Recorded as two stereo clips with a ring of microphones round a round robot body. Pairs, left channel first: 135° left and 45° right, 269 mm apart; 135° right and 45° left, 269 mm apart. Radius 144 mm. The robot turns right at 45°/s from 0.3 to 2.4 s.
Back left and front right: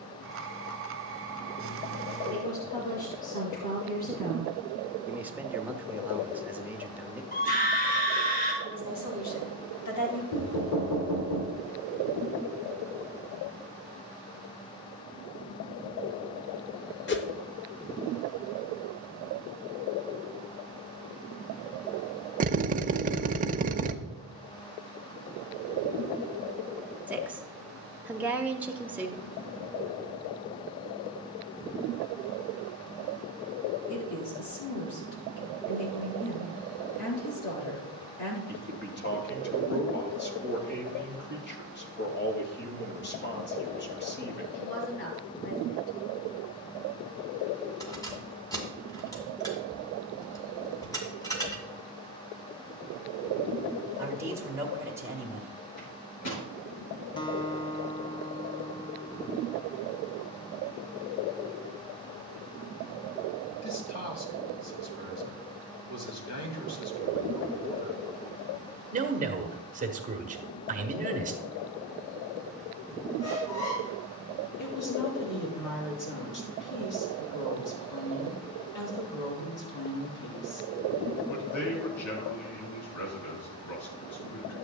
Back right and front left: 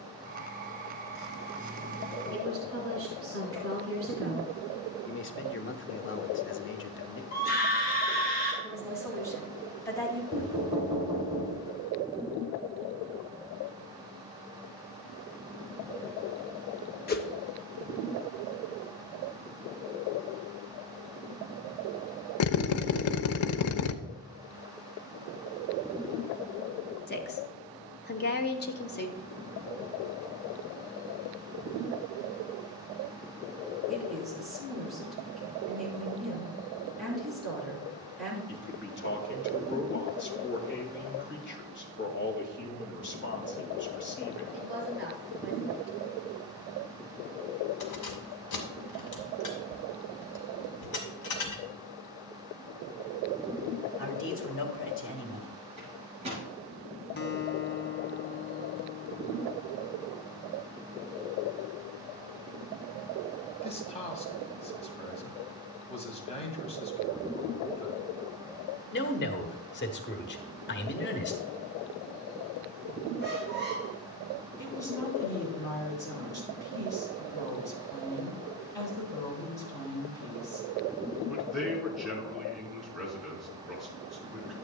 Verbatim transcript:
It was published some twelve years ago. You may spend your monthly allowance as an agent only. What is the solution? But that you... Six. Hungarian chicken soup. It is a similar certificate for Amy Yin and his daughter, and you could be talking to robots or alien creatures for all the human response he was receiving. It was enough. I admit. Our deeds were no credit to anyone. This task, says Fraser, was as dangerous as No, no, said Scrooge. I am in earnest. It was not that he admired so much the peace the world was playing as the world was playing peace. When they were generally in these residences of Brussels,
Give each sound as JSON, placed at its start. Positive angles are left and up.
{"t": 2.3, "sound": "a woman speaking", "azimuth_deg": 80, "distance_m": 2.0}
{"t": 5.0, "sound": "a man speaking", "azimuth_deg": -125, "distance_m": 1.0}
{"t": 7.3, "sound": "a scream", "azimuth_deg": 180, "distance_m": 1.8}
{"t": 8.6, "sound": "a woman speaking", "azimuth_deg": 145, "distance_m": 3.0}
{"t": 10.3, "sound": "knocking", "azimuth_deg": 120, "distance_m": 4.0}
{"t": 17.1, "sound": "a whoosh", "azimuth_deg": 175, "distance_m": 0.9}
{"t": 22.4, "sound": "a drill", "azimuth_deg": -105, "distance_m": 0.6}
{"t": 27.1, "sound": "a woman speaking", "azimuth_deg": -125, "distance_m": 1.1}
{"t": 33.9, "sound": "a woman speaking", "azimuth_deg": 135, "distance_m": 4.5}
{"t": 38.5, "sound": "a man speaking", "azimuth_deg": 180, "distance_m": 2.0}
{"t": 44.5, "sound": "a woman speaking", "azimuth_deg": 95, "distance_m": 4.0}
{"t": 47.8, "sound": "keys jangling", "azimuth_deg": -145, "distance_m": 2.0}
{"t": 54.0, "sound": "a man speaking", "azimuth_deg": -120, "distance_m": 1.9}
{"t": 55.8, "sound": "a microwave", "azimuth_deg": 115, "distance_m": 5.5}
{"t": 57.2, "sound": "a guitar", "azimuth_deg": -160, "distance_m": 0.8}
{"t": 63.6, "sound": "a man speaking", "azimuth_deg": 160, "distance_m": 2.5}
{"t": 68.9, "sound": "a man speaking", "azimuth_deg": -100, "distance_m": 1.4}
{"t": 73.2, "sound": "a squeak", "azimuth_deg": 170, "distance_m": 4.0}
{"t": 74.6, "sound": "a woman speaking", "azimuth_deg": 145, "distance_m": 4.5}
{"t": 81.3, "sound": "a man speaking", "azimuth_deg": 135, "distance_m": 4.0}